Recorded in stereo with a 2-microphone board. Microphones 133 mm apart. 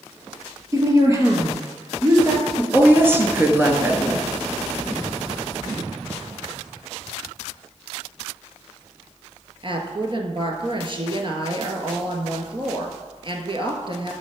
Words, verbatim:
Give me your hand. Use that. Oh, yes, you could let that go. Atwood and Barker and she and I are all on one floor, and we often have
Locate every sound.
0.7 s a woman speaking: 25° right (ahead or behind), 2.5 m
2.7 s a woman speaking: 15° right (ahead or behind), 1.5 m
9.6 s a woman speaking: 45° right (ahead or behind), 1.7 m